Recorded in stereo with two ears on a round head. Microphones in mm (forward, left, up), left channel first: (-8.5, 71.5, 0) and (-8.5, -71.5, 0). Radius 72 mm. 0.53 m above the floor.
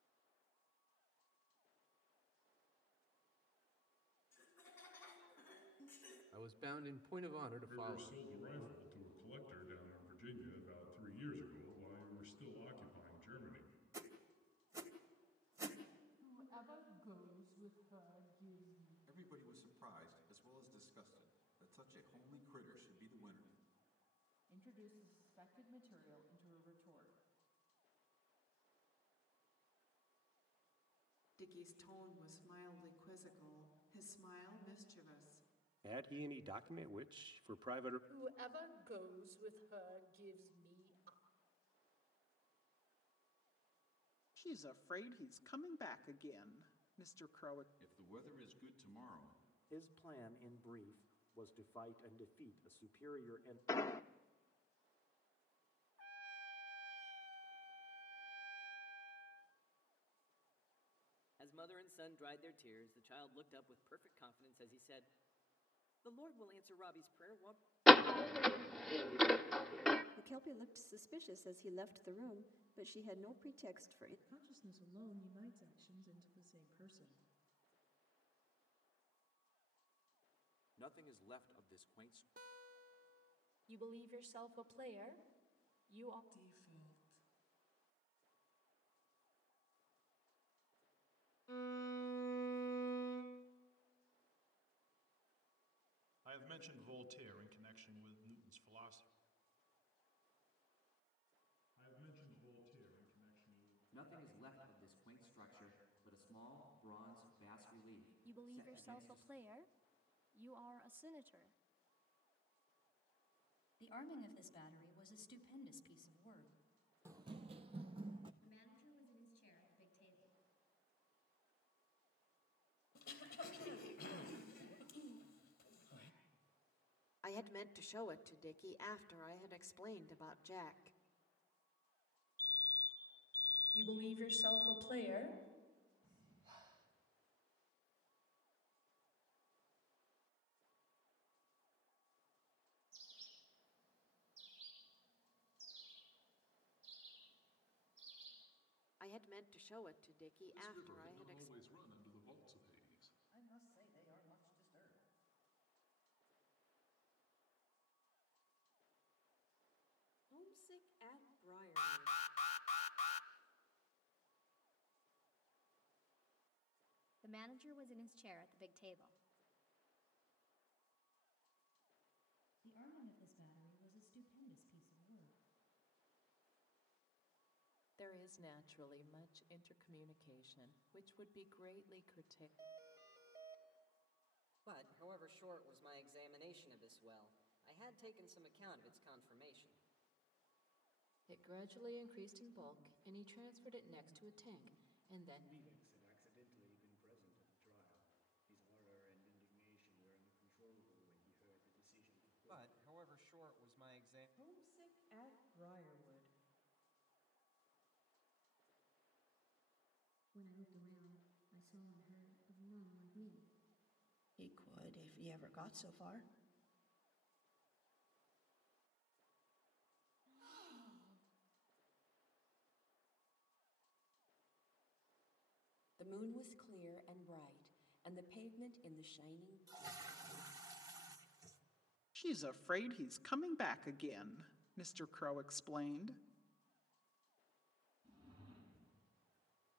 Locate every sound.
4.3 s laughter: 15° left (ahead or behind), 4.5 m
6.3 s a man speaking: 30° right (ahead or behind), 1.0 m
7.7 s a man speaking: 50° left (ahead or behind), 7.5 m
13.9 s a whoosh: 20° right (ahead or behind), 2.5 m
16.2 s a woman speaking: 25° right (ahead or behind), 4 m
19.1 s a man speaking: 20° right (ahead or behind), 5 m
24.5 s a woman speaking: 15° right (ahead or behind), 3.5 m
31.4 s a woman speaking: 20° left (ahead or behind), 6 m
35.8 s a man speaking: 30° right (ahead or behind), 0.7 m
38.1 s a woman speaking: 65° right (ahead or behind), 2 m
44.4 s a woman speaking: 20° left (ahead or behind), 0.7 m
47.8 s a man speaking: 5° left (ahead or behind), 3.5 m
49.7 s a man speaking: 15° left (ahead or behind), 1.2 m
53.7 s an explosion: 20° left (ahead or behind), 0.5 m
56.0 s a trumpet: 75° right (ahead or behind), 1.1 m
61.4 s a man speaking: 10° left (ahead or behind), 0.6 m
67.9 s a door slam: centre (ahead or behind), 0.6 m
70.2 s a woman speaking: 20° right (ahead or behind), 1.0 m
74.3 s a woman speaking: 30° right (ahead or behind), 5 m
80.8 s a man speaking: 30° left (ahead or behind), 0.8 m
82.4 s a guitar: 55° right (ahead or behind), 1.0 m
83.7 s a woman speaking: 45° right (ahead or behind), 1.8 m
86.3 s a woman speaking: 55° left (ahead or behind), 6 m
91.5 s a violin: 20° left (ahead or behind), 1.8 m
96.2 s a man speaking: 45° right (ahead or behind), 1.9 m
101.8 s a man speaking: 55° left (ahead or behind), 5 m
103.9 s a man speaking: 30° left (ahead or behind), 4 m
108.2 s a woman speaking: 10° right (ahead or behind), 0.6 m
113.8 s a woman speaking: 35° left (ahead or behind), 3 m
117.0 s running footsteps: 20° right (ahead or behind), 0.6 m; by 118.3 s 30° right (ahead or behind), 1.4 m
118.4 s a woman speaking: 55° left (ahead or behind), 9 m
123.0 s throat clearing: 65° left (ahead or behind), 3.5 m
127.2 s a woman speaking: 20° left (ahead or behind), 0.9 m
132.4 s a fire alarm: 20° right (ahead or behind), 4 m
133.7 s a woman speaking: 45° left (ahead or behind), 3 m
136.0 s breathing: 30° right (ahead or behind), 3.5 m
142.9 s a bird: 40° right (ahead or behind), 6 m
149.0 s a woman speaking: 10° left (ahead or behind), 0.6 m
150.5 s a man speaking: 30° left (ahead or behind), 4.5 m
153.3 s a man speaking: 20° left (ahead or behind), 4 m
160.3 s a woman speaking: 35° left (ahead or behind), 1.7 m
161.8 s an alarm: 40° left (ahead or behind), 0.7 m
167.2 s a woman speaking: 5° right (ahead or behind), 0.8 m
172.6 s a woman speaking: 70° left (ahead or behind), 3 m
178.0 s a woman speaking: 25° left (ahead or behind), 0.8 m
182.6 s a doorbell: 20° right (ahead or behind), 3 m
184.7 s a man speaking: 35° right (ahead or behind), 1.9 m
191.3 s a woman speaking: 30° right (ahead or behind), 2 m
195.5 s a man speaking: 10° right (ahead or behind), 8.5 m
202.5 s a man speaking: 25° right (ahead or behind), 1.5 m
204.4 s a woman speaking: centre (ahead or behind), 2.5 m
210.3 s a woman speaking: 20° right (ahead or behind), 6 m
214.4 s a woman speaking: 5° left (ahead or behind), 2 m
220.3 s a gasp: 55° right (ahead or behind), 1.8 m
226.0 s a woman speaking: 30° left (ahead or behind), 1.2 m
229.7 s a toilet flushing: 25° right (ahead or behind), 1.0 m
232.2 s a woman speaking: centre (ahead or behind), 0.7 m
238.0 s a whoosh: 30° right (ahead or behind), 5 m